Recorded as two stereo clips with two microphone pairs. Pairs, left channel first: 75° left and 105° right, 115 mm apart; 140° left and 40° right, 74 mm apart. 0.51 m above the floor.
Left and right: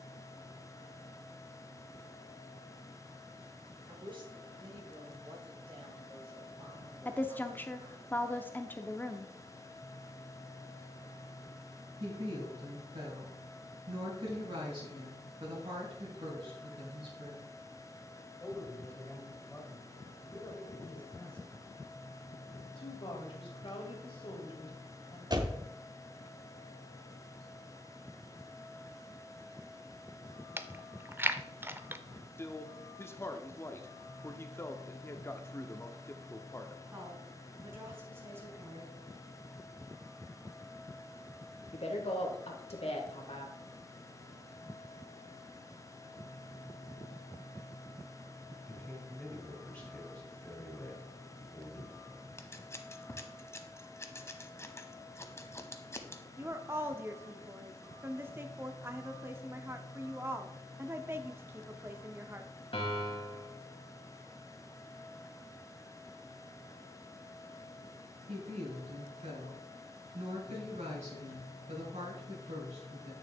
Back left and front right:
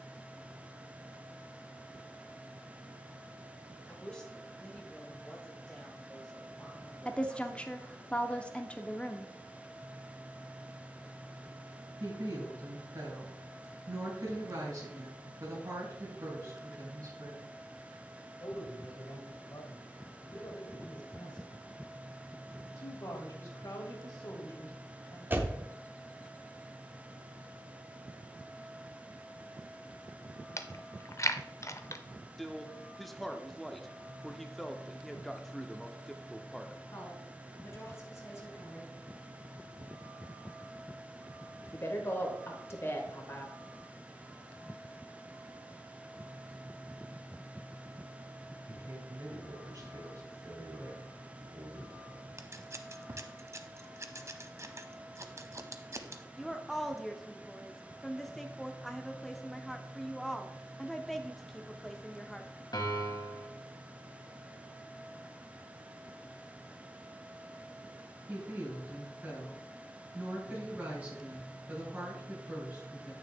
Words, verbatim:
At this juncture, Baldos entered the room. He reeled and fell, nor could he rise again, for the heart had burst within his breast. Two barges crowded the soldiers. Still, his heart was light, for he felt that he had got through the most difficult part. Oh, the drops of his are You better go up to bed, Papa. You are all dear to me, boys. From this day forth I have a place in my heart for you all, and I beg you to keep a place in your heart. He reeled and fell, nor could he rise again, for the heart had burst within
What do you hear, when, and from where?
3.9 s a woman speaking: 145° right, 2.5 m; by 8.1 s 140° right, 5 m
7.0 s a woman speaking: 115° left, 0.7 m
12.0 s a woman speaking: 80° right, 3 m
18.4 s a man speaking: 150° left, 2.5 m
22.7 s a woman speaking: 115° left, 2.5 m
25.3 s a door slam: 90° right, 0.8 m
30.6 s chewing: 175° right, 0.5 m
32.4 s a man speaking: 60° left, 0.7 m
36.9 s a woman speaking: 170° right, 4.5 m
41.7 s a woman speaking: 90° left, 1.5 m
48.5 s a man speaking: 5° right, 2.5 m
52.4 s scissors: 10° left, 0.7 m
56.4 s a woman speaking: 145° right, 0.7 m
62.7 s a piano: 115° left, 1.4 m
68.3 s a woman speaking: 110° right, 4.5 m